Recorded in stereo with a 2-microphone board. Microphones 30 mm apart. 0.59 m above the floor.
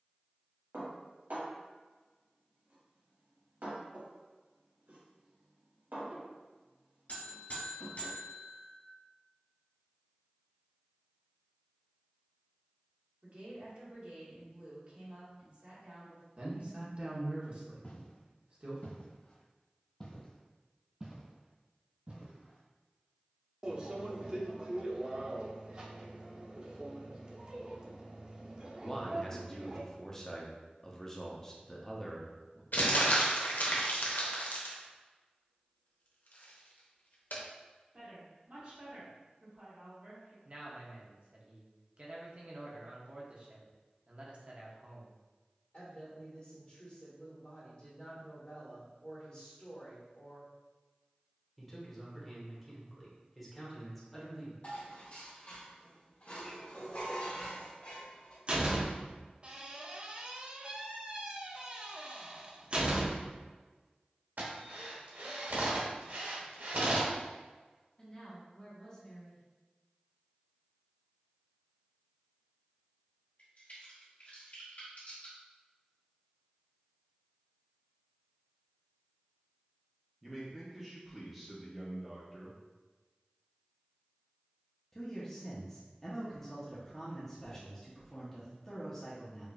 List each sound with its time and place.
0.7 s dishes clattering: 75° right (ahead or behind), 1.9 m
7.1 s a buzzer: 65° left (ahead or behind), 1.9 m
13.2 s a woman speaking: 50° right (ahead or behind), 1.4 m
16.4 s a man speaking: 40° right (ahead or behind), 1.1 m
17.8 s footsteps: 60° left (ahead or behind), 1.7 m; by 24.4 s 65° right (ahead or behind), 2 m
23.6 s a microwave: 35° right (ahead or behind), 0.6 m
28.8 s a man speaking: 15° left (ahead or behind), 0.5 m
32.7 s crumpling: 80° left, 0.8 m
37.9 s a woman speaking: 50° right (ahead or behind), 1.8 m
40.5 s a man speaking: 35° right (ahead or behind), 0.7 m
45.7 s a woman speaking: 40° left (ahead or behind), 1.6 m
51.6 s a man speaking: 5° left (ahead or behind), 1.3 m
54.6 s dishes clattering: 55° left (ahead or behind), 1.5 m
58.5 s a door slam: 35° right (ahead or behind), 0.6 m
64.4 s a drill: 75° right (ahead or behind), 1.0 m
68.0 s a woman speaking: 25° left (ahead or behind), 1.1 m
73.4 s a crack: 60° left (ahead or behind), 1.7 m
80.2 s a man speaking: 5° right (ahead or behind), 0.7 m
84.9 s a man speaking: 15° left (ahead or behind), 0.8 m